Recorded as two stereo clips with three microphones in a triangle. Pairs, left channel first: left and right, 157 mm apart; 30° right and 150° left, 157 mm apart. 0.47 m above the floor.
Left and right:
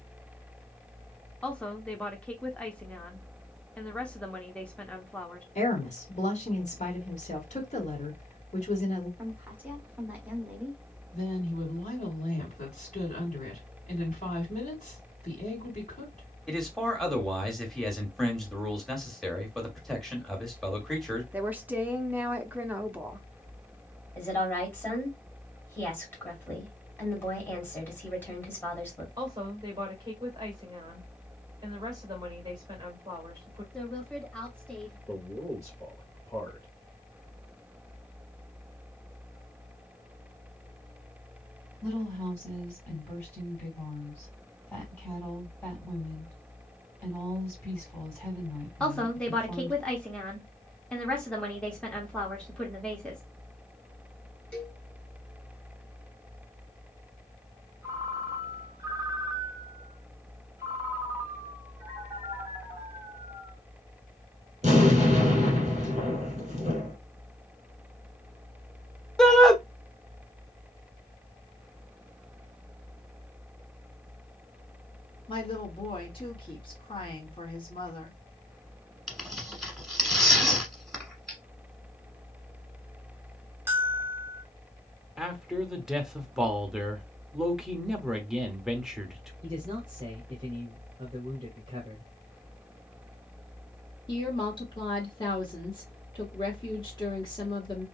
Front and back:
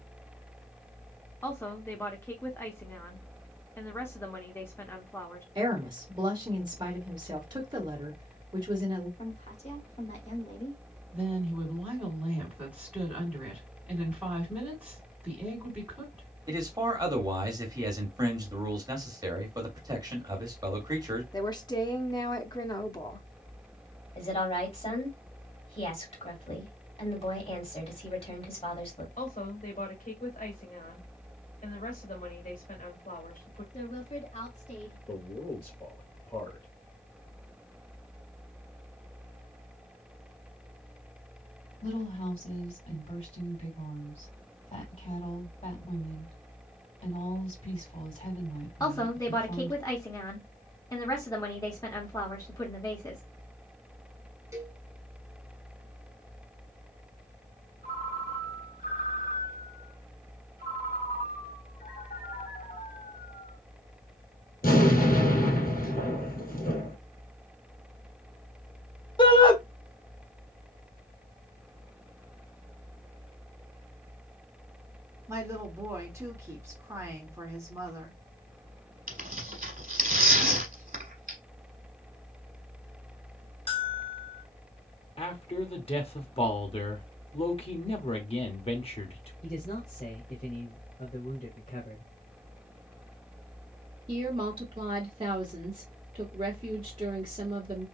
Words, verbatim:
Also, they bought a cake with icing on, and the rest of the money they spent on flowers. Aramis, blushing in spite of himself, took the letter, which was in a... From Katya, from that young lady? Then he would light a lamp that stood under it, and in five minutes, the egg would be cooked. It is far otherwise if he has infringed the rules necessary for the protection of his fellow creatures. They were staying now at Grenoble. Is it all right, son? He asked gruffly, and the boy answered as he returned his father's look. Also, they bought a cake with icing on, and the rest of the money they spent on flowers. Sir Wilfrid outstayed. The world's falling apart. Little houses and bursting big arms, fat cattle, fat women, and all as peaceful as heaven might be. Also, they bought a cake with icing on, and the rest of the money they spent on flowers to put in the vases. My little boy, too, keeps crying for his mother. After the death of Balder, Loki never again ventured to... He does not say if any of the wounded recovered. Here multiplied thousands took refuge during some of the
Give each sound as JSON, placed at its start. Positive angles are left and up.
{"t": 1.4, "sound": "a woman speaking", "azimuth_deg": 20, "distance_m": 0.7}
{"t": 5.5, "sound": "a woman speaking", "azimuth_deg": 100, "distance_m": 1.4}
{"t": 9.2, "sound": "a woman speaking", "azimuth_deg": -15, "distance_m": 1.4}
{"t": 11.1, "sound": "a woman speaking", "azimuth_deg": 70, "distance_m": 2.0}
{"t": 16.5, "sound": "a man speaking", "azimuth_deg": 175, "distance_m": 1.3}
{"t": 21.3, "sound": "a woman speaking", "azimuth_deg": -25, "distance_m": 0.7}
{"t": 24.1, "sound": "a woman speaking", "azimuth_deg": 15, "distance_m": 2.5}
{"t": 29.2, "sound": "a woman speaking", "azimuth_deg": -30, "distance_m": 2.0}
{"t": 33.7, "sound": "a woman speaking", "azimuth_deg": 5, "distance_m": 1.8}
{"t": 35.1, "sound": "a man speaking", "azimuth_deg": 25, "distance_m": 1.5}
{"t": 41.8, "sound": "a woman speaking", "azimuth_deg": 10, "distance_m": 2.5}
{"t": 48.8, "sound": "a woman speaking", "azimuth_deg": 10, "distance_m": 1.1}
{"t": 54.5, "sound": "a cowbell", "azimuth_deg": 165, "distance_m": 1.4}
{"t": 57.8, "sound": "a ringtone", "azimuth_deg": -20, "distance_m": 1.6}
{"t": 64.6, "sound": "an explosion", "azimuth_deg": -50, "distance_m": 2.0}
{"t": 69.2, "sound": "a shout", "azimuth_deg": 5, "distance_m": 0.9}
{"t": 75.3, "sound": "a woman speaking", "azimuth_deg": 95, "distance_m": 1.2}
{"t": 79.1, "sound": "tearing paper", "azimuth_deg": 180, "distance_m": 1.1}
{"t": 83.7, "sound": "a bell", "azimuth_deg": -25, "distance_m": 0.7}
{"t": 85.2, "sound": "a man speaking", "azimuth_deg": -5, "distance_m": 1.0}
{"t": 89.4, "sound": "a man speaking", "azimuth_deg": -40, "distance_m": 1.3}
{"t": 94.1, "sound": "a woman speaking", "azimuth_deg": 125, "distance_m": 1.1}